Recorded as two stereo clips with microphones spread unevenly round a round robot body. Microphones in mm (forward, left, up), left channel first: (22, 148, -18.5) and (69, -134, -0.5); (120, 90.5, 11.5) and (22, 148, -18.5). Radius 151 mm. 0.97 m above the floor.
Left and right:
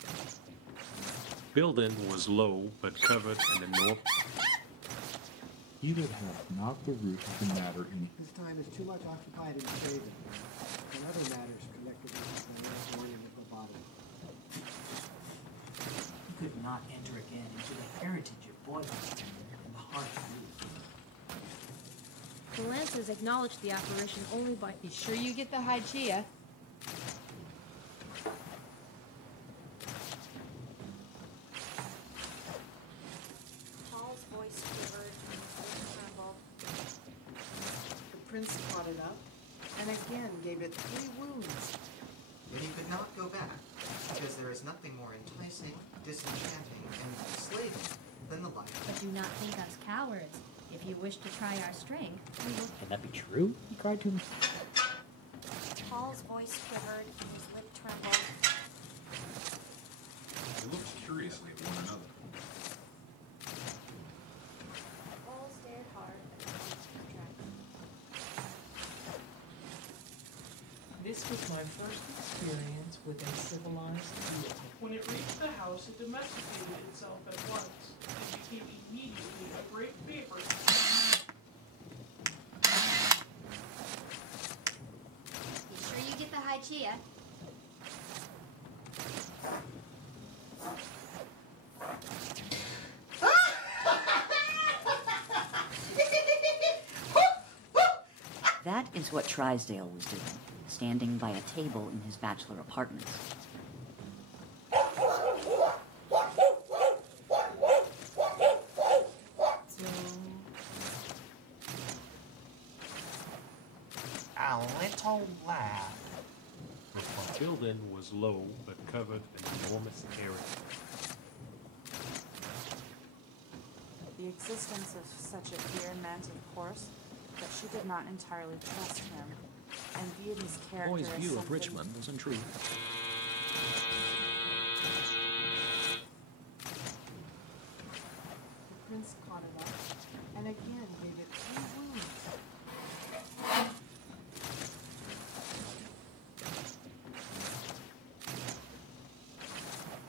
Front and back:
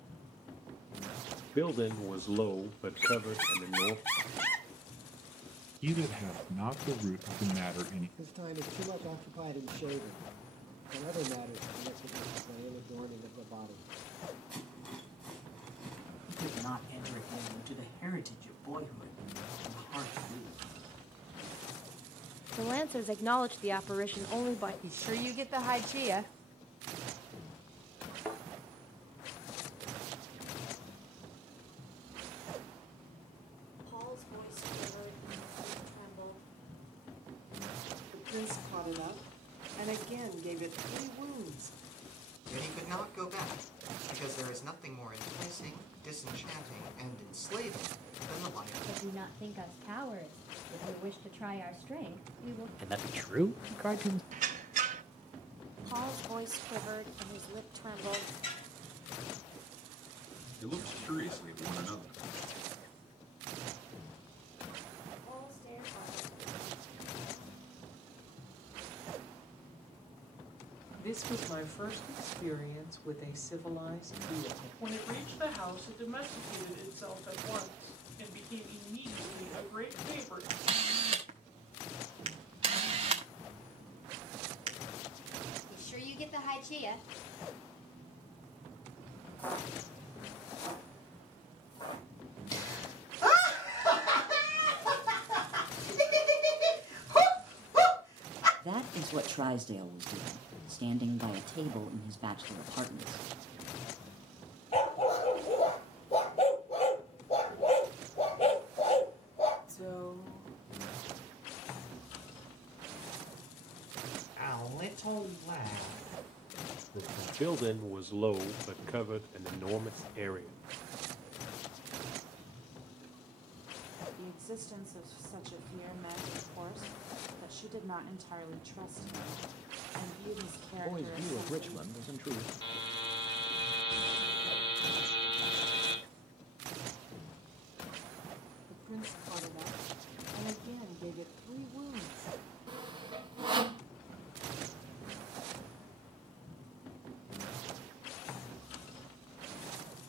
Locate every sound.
1.6 s a man speaking: 115° right, 0.5 m
3.0 s a squeak: 25° right, 0.7 m
5.8 s a man speaking: 140° left, 0.8 m
8.2 s a man speaking: 120° left, 1.1 m
14.5 s a rattle: 50° left, 7 m
16.3 s a man speaking: 30° left, 6.5 m
22.6 s a woman speaking: 55° left, 0.8 m
24.8 s a woman speaking: 145° left, 0.6 m
28.2 s a thud: 45° left, 4.5 m
33.8 s a woman speaking: 35° right, 2.5 m
38.1 s a woman speaking: 160° left, 1.5 m
42.5 s a man speaking: 55° left, 5.5 m
48.9 s a woman speaking: 135° right, 1.0 m
52.8 s a man speaking: 110° left, 0.7 m
54.3 s a squeak: 175° left, 0.6 m
55.8 s a woman speaking: 95° left, 1.5 m
58.0 s a squeak: 80° right, 0.7 m
60.6 s a man speaking: 40° left, 9.5 m
65.2 s a woman speaking: 10° left, 4 m
71.0 s a woman speaking: 35° left, 4 m
74.8 s a woman speaking: 40° left, 5 m
80.5 s a camera shutter: 160° right, 0.6 m
85.7 s a woman speaking: 30° right, 2.5 m
89.4 s footsteps: 40° left, 2.5 m; by 92.0 s 15° left, 6 m
92.5 s laughter: 25° left, 7 m
98.6 s a man speaking: 170° right, 0.7 m
104.7 s a dog barking: 10° right, 2 m
109.7 s a woman speaking: 30° left, 4 m
114.4 s a man speaking: 70° right, 1.7 m
117.4 s a man speaking: 80° left, 0.7 m
124.2 s a woman speaking: 165° right, 0.8 m
130.8 s a man speaking: 125° right, 0.5 m
132.6 s a buzzer: 20° left, 3 m
138.7 s a woman speaking: 115° left, 1.3 m
142.7 s sawing: 105° left, 1.1 m